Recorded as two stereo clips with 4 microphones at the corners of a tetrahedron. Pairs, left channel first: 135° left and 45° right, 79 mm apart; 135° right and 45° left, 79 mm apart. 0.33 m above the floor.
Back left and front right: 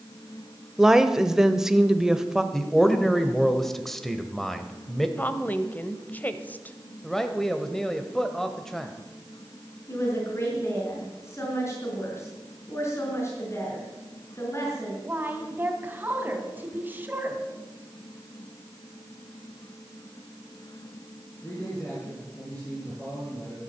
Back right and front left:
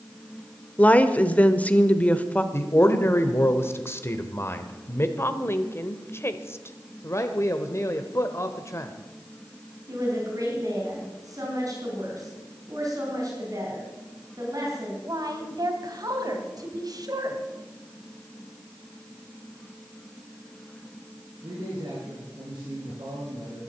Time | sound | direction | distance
0.8 | a woman speaking | 115° right | 0.9 m
2.5 | a man speaking | 140° right | 1.3 m
5.2 | a woman speaking | 170° right | 1.1 m
7.0 | a man speaking | 145° right | 1.0 m
9.9 | a woman speaking | 85° left | 4 m
15.0 | a woman speaking | 20° left | 2.5 m
21.4 | a man speaking | 70° left | 6 m